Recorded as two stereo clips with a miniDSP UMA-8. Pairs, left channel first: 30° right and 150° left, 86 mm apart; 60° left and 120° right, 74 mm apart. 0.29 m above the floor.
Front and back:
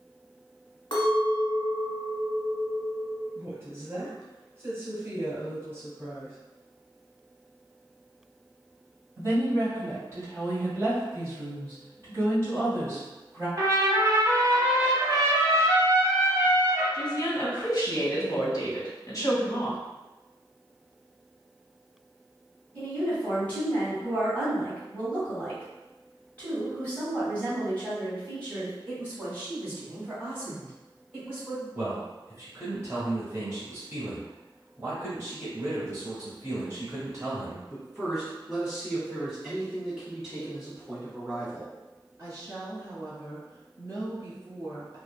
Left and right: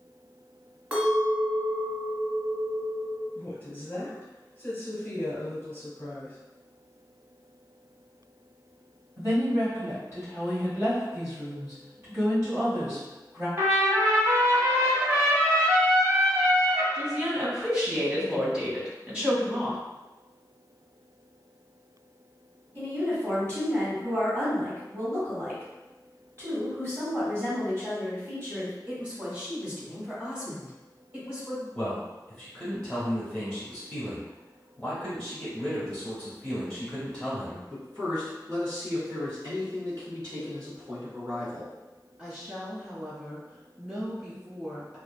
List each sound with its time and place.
0.9 s a clink: 50° right, 1.2 m
3.4 s a woman speaking: 100° left, 1.0 m
9.2 s a woman speaking: 160° right, 1.9 m
13.6 s a trumpet: 170° right, 0.7 m
16.9 s a woman speaking: 70° right, 1.8 m
22.7 s a woman speaking: 95° right, 1.6 m
28.9 s a woman speaking: 175° right, 1.6 m
31.8 s a man speaking: 145° left, 1.0 m
37.7 s a man speaking: 125° right, 1.6 m
42.2 s a woman speaking: 170° left, 1.4 m